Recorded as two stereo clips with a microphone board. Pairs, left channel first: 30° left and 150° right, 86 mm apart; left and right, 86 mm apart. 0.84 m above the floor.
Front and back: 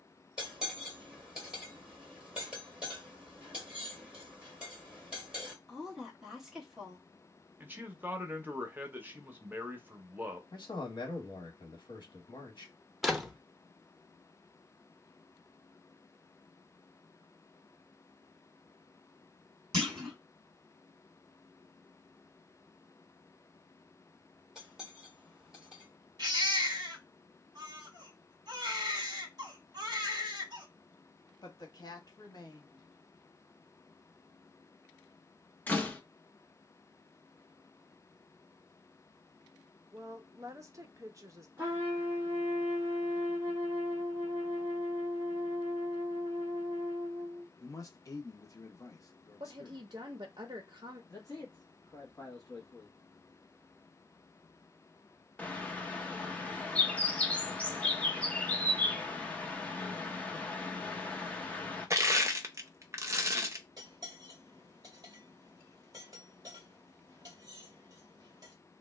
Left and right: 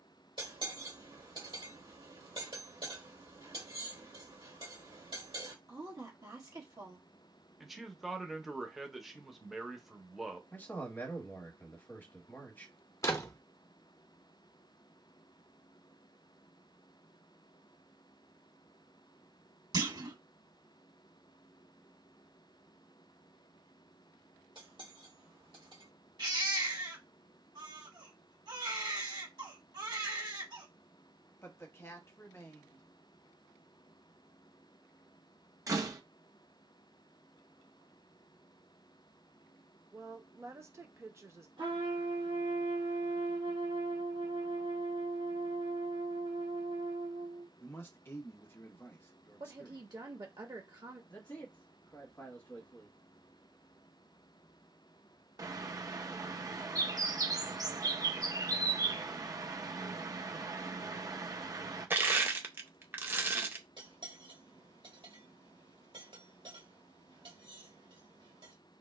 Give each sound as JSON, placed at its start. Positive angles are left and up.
{"t": 0.4, "sound": "cutlery clinking", "azimuth_deg": -70, "distance_m": 1.9}
{"t": 5.7, "sound": "a woman speaking", "azimuth_deg": -65, "distance_m": 1.4}
{"t": 7.6, "sound": "a man speaking", "azimuth_deg": -175, "distance_m": 0.7}
{"t": 10.5, "sound": "a man speaking", "azimuth_deg": 25, "distance_m": 1.3}
{"t": 13.0, "sound": "a door slam", "azimuth_deg": 120, "distance_m": 0.6}
{"t": 19.7, "sound": "a clunk", "azimuth_deg": -55, "distance_m": 1.9}
{"t": 24.6, "sound": "cutlery clinking", "azimuth_deg": -65, "distance_m": 1.7}
{"t": 26.2, "sound": "a baby crying", "azimuth_deg": -115, "distance_m": 1.3}
{"t": 31.4, "sound": "a woman speaking", "azimuth_deg": 40, "distance_m": 1.0}
{"t": 35.7, "sound": "a door slam", "azimuth_deg": -40, "distance_m": 0.6}
{"t": 39.9, "sound": "a woman speaking", "azimuth_deg": -125, "distance_m": 0.6}
{"t": 41.6, "sound": "a trumpet", "azimuth_deg": -90, "distance_m": 1.2}
{"t": 47.6, "sound": "a man speaking", "azimuth_deg": 40, "distance_m": 0.6}
{"t": 49.4, "sound": "a woman speaking", "azimuth_deg": -125, "distance_m": 0.7}
{"t": 51.1, "sound": "a man speaking", "azimuth_deg": 55, "distance_m": 1.0}
{"t": 55.4, "sound": "a bird", "azimuth_deg": -45, "distance_m": 0.6}
{"t": 61.9, "sound": "crushing", "azimuth_deg": -135, "distance_m": 0.6}
{"t": 63.8, "sound": "cutlery clinking", "azimuth_deg": -110, "distance_m": 1.9}